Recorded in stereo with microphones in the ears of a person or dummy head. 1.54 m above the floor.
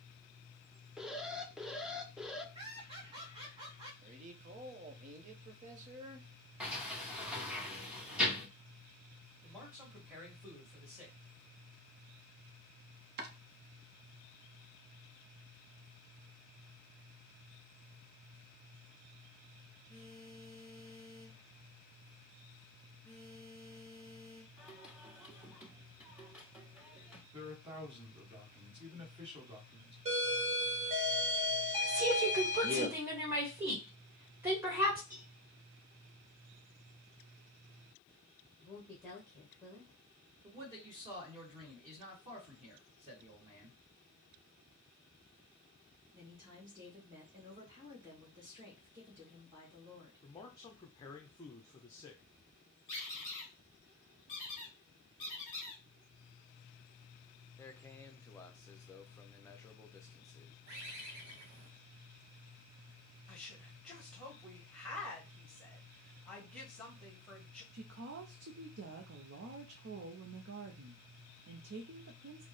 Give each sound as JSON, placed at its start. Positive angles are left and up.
{"t": 1.0, "sound": "an alarm", "side_deg": -5, "distance_m": 0.6}
{"t": 2.5, "sound": "laughter", "side_deg": -30, "distance_m": 1.0}
{"t": 4.0, "sound": "a man speaking", "side_deg": -40, "distance_m": 0.8}
{"t": 6.6, "sound": "a sliding door", "side_deg": -10, "distance_m": 1.0}
{"t": 9.4, "sound": "a man speaking", "side_deg": -10, "distance_m": 2.0}
{"t": 13.2, "sound": "chopping", "side_deg": -55, "distance_m": 0.7}
{"t": 19.9, "sound": "a phone buzzing", "side_deg": 10, "distance_m": 1.9}
{"t": 24.6, "sound": "singing", "side_deg": -10, "distance_m": 1.4}
{"t": 27.3, "sound": "a man speaking", "side_deg": -25, "distance_m": 1.4}
{"t": 30.1, "sound": "a doorbell", "side_deg": -30, "distance_m": 0.8}
{"t": 31.9, "sound": "a woman speaking", "side_deg": -15, "distance_m": 2.0}
{"t": 35.1, "sound": "a cowbell", "side_deg": -20, "distance_m": 2.5}
{"t": 38.6, "sound": "a woman speaking", "side_deg": 5, "distance_m": 1.0}
{"t": 40.4, "sound": "a man speaking", "side_deg": -30, "distance_m": 2.5}
{"t": 46.1, "sound": "a woman speaking", "side_deg": -25, "distance_m": 1.9}
{"t": 50.2, "sound": "a man speaking", "side_deg": 20, "distance_m": 0.5}
{"t": 52.9, "sound": "a squeak", "side_deg": 20, "distance_m": 1.3}
{"t": 57.6, "sound": "a man speaking", "side_deg": 10, "distance_m": 0.6}
{"t": 60.7, "sound": "a bird", "side_deg": -65, "distance_m": 1.2}
{"t": 63.3, "sound": "a woman speaking", "side_deg": 5, "distance_m": 1.3}
{"t": 67.7, "sound": "a woman speaking", "side_deg": -60, "distance_m": 0.5}